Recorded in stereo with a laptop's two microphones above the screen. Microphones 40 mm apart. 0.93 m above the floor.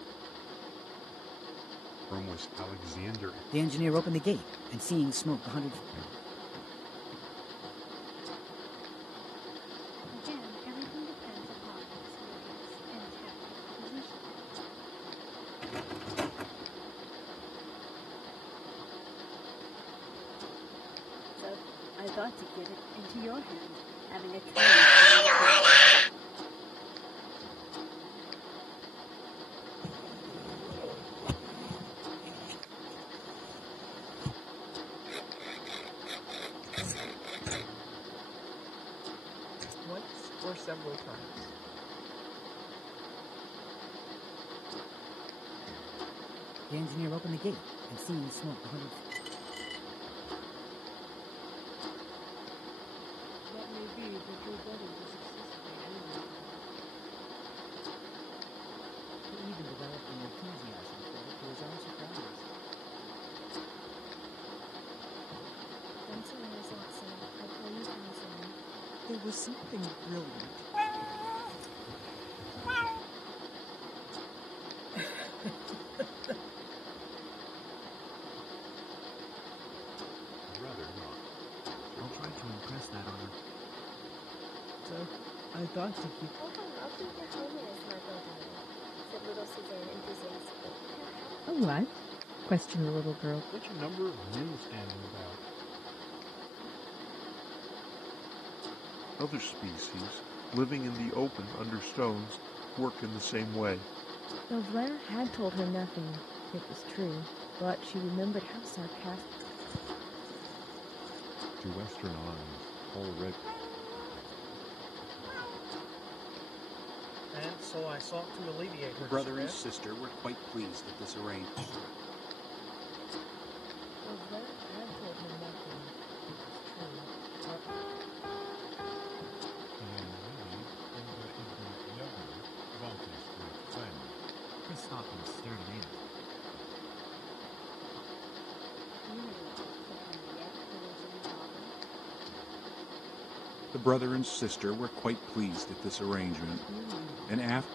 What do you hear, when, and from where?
2.1 s a man speaking: centre (ahead or behind); by 3.4 s 15° right (ahead or behind)
3.5 s a man speaking: 15° left (ahead or behind)
5.9 s knocking: 30° right (ahead or behind)
10.1 s a woman speaking: 25° right (ahead or behind)
15.6 s a rattle: centre (ahead or behind)
21.4 s a woman speaking: 50° right (ahead or behind)
24.6 s a shout: 30° left (ahead or behind)
29.8 s a whoosh: 55° right (ahead or behind)
35.1 s an alarm clock: 5° right (ahead or behind)
36.6 s a cupboard door: 60° right (ahead or behind)
39.9 s a woman speaking: 5° right (ahead or behind)
46.7 s a man speaking: 50° right (ahead or behind)
49.1 s a dropped coin: 5° right (ahead or behind)
53.5 s a woman speaking: 85° right
59.3 s a man speaking: 25° left (ahead or behind)
66.1 s a woman speaking: centre (ahead or behind)
69.1 s a woman speaking: 65° right (ahead or behind)
70.7 s a cat meowing: centre (ahead or behind)
74.9 s a giggle: 45° right (ahead or behind)
80.5 s a man speaking: 25° left (ahead or behind)
82.0 s a man speaking: 50° right (ahead or behind)
84.9 s a woman speaking: 5° left (ahead or behind)
86.4 s a woman speaking: 10° left (ahead or behind)
91.5 s a woman speaking: 35° right (ahead or behind)
93.5 s a man speaking: 40° right (ahead or behind)
99.2 s a man speaking: 50° left (ahead or behind)
104.5 s a woman speaking: 20° left (ahead or behind)
109.4 s a drawer: 70° right (ahead or behind)
111.6 s a man speaking: 5° right (ahead or behind)
113.4 s a cat meowing: 60° right (ahead or behind)
117.3 s a man speaking: 10° left (ahead or behind)
119.0 s a man speaking: 15° right (ahead or behind)
121.6 s a clunk: 10° right (ahead or behind)
124.0 s a woman speaking: 65° left (ahead or behind)
127.7 s a piano: 30° left (ahead or behind)
129.8 s a man speaking: 15° left (ahead or behind)
134.7 s a man speaking: 5° left (ahead or behind)
139.1 s a woman speaking: 20° right (ahead or behind)
143.7 s a man speaking: 10° left (ahead or behind)
146.7 s a woman speaking: 60° right (ahead or behind)